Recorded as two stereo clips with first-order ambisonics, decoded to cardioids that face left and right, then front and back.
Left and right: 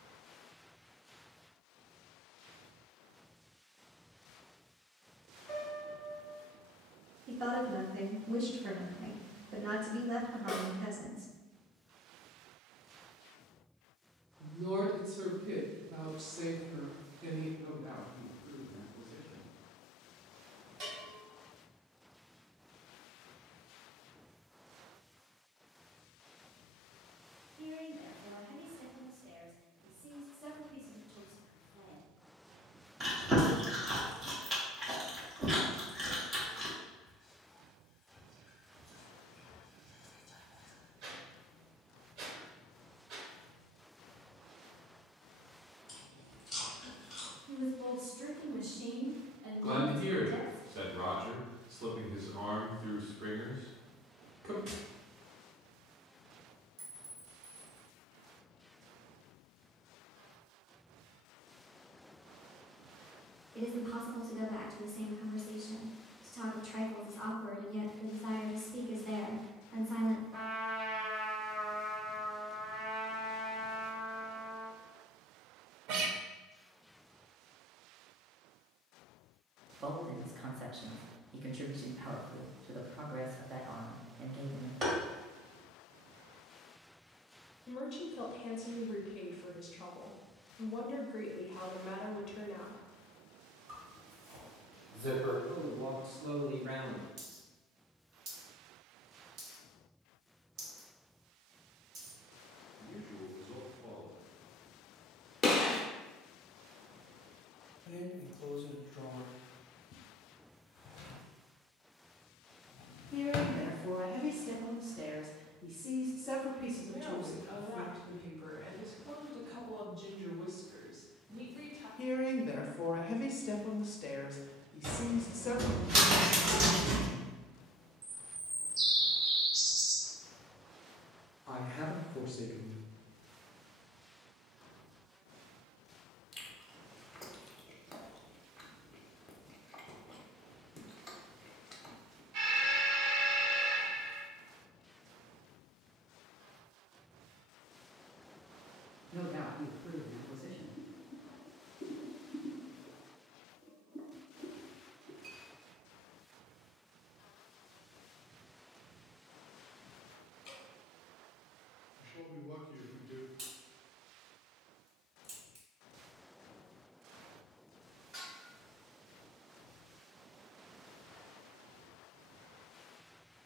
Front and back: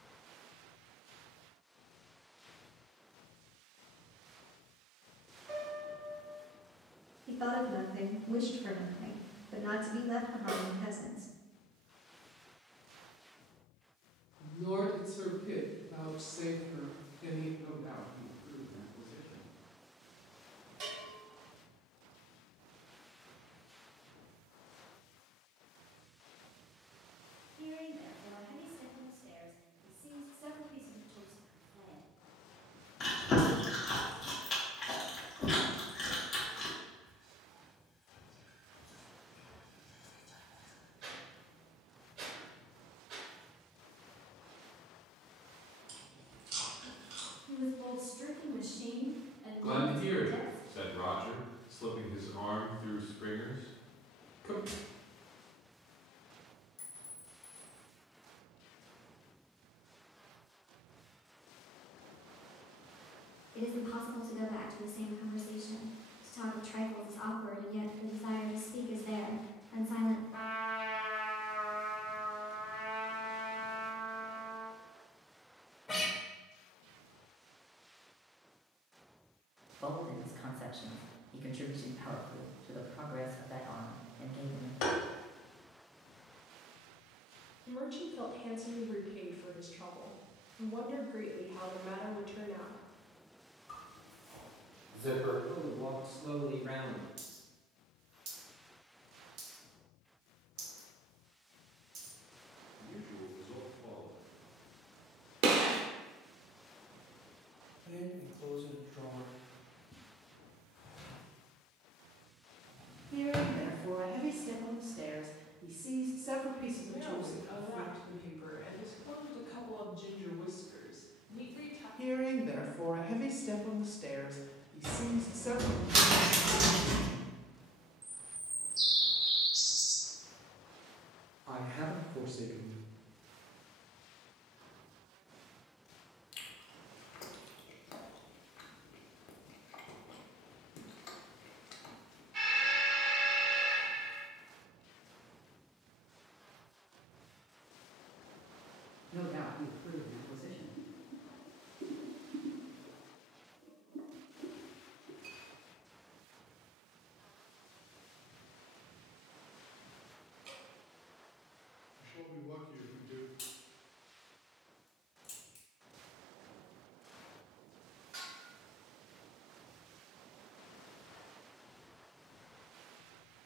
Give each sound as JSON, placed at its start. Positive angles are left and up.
{"t": 5.5, "sound": "a piano", "azimuth_deg": -175, "distance_m": 2.0}
{"t": 7.3, "sound": "a woman speaking", "azimuth_deg": -125, "distance_m": 1.1}
{"t": 10.5, "sound": "a snare drum", "azimuth_deg": 170, "distance_m": 1.2}
{"t": 14.4, "sound": "a woman speaking", "azimuth_deg": -50, "distance_m": 1.2}
{"t": 17.6, "sound": "a man speaking", "azimuth_deg": -70, "distance_m": 1.6}
{"t": 20.8, "sound": "a bell", "azimuth_deg": -140, "distance_m": 1.3}
{"t": 27.6, "sound": "a woman speaking", "azimuth_deg": -150, "distance_m": 1.6}
{"t": 33.0, "sound": "chewing", "azimuth_deg": -40, "distance_m": 0.8}
{"t": 37.1, "sound": "whispering", "azimuth_deg": 65, "distance_m": 0.6}
{"t": 41.0, "sound": "a whoosh", "azimuth_deg": -135, "distance_m": 0.6}
{"t": 45.9, "sound": "chewing", "azimuth_deg": 175, "distance_m": 1.2}
{"t": 47.5, "sound": "a woman speaking", "azimuth_deg": -125, "distance_m": 1.3}
{"t": 49.6, "sound": "a man speaking", "azimuth_deg": -55, "distance_m": 1.5}
{"t": 54.7, "sound": "tapping", "azimuth_deg": -145, "distance_m": 1.6}
{"t": 56.8, "sound": "a clink", "azimuth_deg": -55, "distance_m": 0.9}
{"t": 63.5, "sound": "a woman speaking", "azimuth_deg": -20, "distance_m": 1.5}
{"t": 70.3, "sound": "a trumpet", "azimuth_deg": -55, "distance_m": 1.1}
{"t": 75.9, "sound": "a guitar", "azimuth_deg": -75, "distance_m": 0.5}
{"t": 79.8, "sound": "a man speaking", "azimuth_deg": -90, "distance_m": 0.6}
{"t": 84.8, "sound": "tapping", "azimuth_deg": -20, "distance_m": 0.9}
{"t": 87.7, "sound": "a woman speaking", "azimuth_deg": 75, "distance_m": 0.7}
{"t": 93.7, "sound": "a zipper", "azimuth_deg": -100, "distance_m": 1.5}
{"t": 95.5, "sound": "a man speaking", "azimuth_deg": -100, "distance_m": 1.3}
{"t": 97.2, "sound": "a dropped coin", "azimuth_deg": -140, "distance_m": 1.1}
{"t": 102.8, "sound": "a man speaking", "azimuth_deg": 10, "distance_m": 0.6}
{"t": 105.4, "sound": "a gunshot", "azimuth_deg": 165, "distance_m": 0.7}
{"t": 107.9, "sound": "a drawer", "azimuth_deg": 90, "distance_m": 0.6}
{"t": 113.1, "sound": "a woman speaking", "azimuth_deg": -160, "distance_m": 1.2}
{"t": 116.8, "sound": "a woman speaking", "azimuth_deg": 0, "distance_m": 1.2}
{"t": 122.0, "sound": "a woman speaking", "azimuth_deg": 80, "distance_m": 0.6}
{"t": 124.8, "sound": "a cupboard door", "azimuth_deg": -135, "distance_m": 1.4}
{"t": 128.0, "sound": "a bird", "azimuth_deg": -110, "distance_m": 0.7}
{"t": 131.5, "sound": "a man speaking", "azimuth_deg": 160, "distance_m": 0.5}
{"t": 136.3, "sound": "chewing", "azimuth_deg": 0, "distance_m": 0.6}
{"t": 142.3, "sound": "an alarm", "azimuth_deg": -115, "distance_m": 0.8}
{"t": 149.1, "sound": "a man speaking", "azimuth_deg": -140, "distance_m": 1.3}
{"t": 150.8, "sound": "boiling", "azimuth_deg": 170, "distance_m": 1.5}
{"t": 155.2, "sound": "a clink", "azimuth_deg": -140, "distance_m": 0.6}
{"t": 160.4, "sound": "dripping", "azimuth_deg": 140, "distance_m": 0.8}
{"t": 162.0, "sound": "a man speaking", "azimuth_deg": -30, "distance_m": 1.3}
{"t": 163.4, "sound": "a crack", "azimuth_deg": -50, "distance_m": 1.7}
{"t": 168.1, "sound": "dishes clattering", "azimuth_deg": -170, "distance_m": 1.8}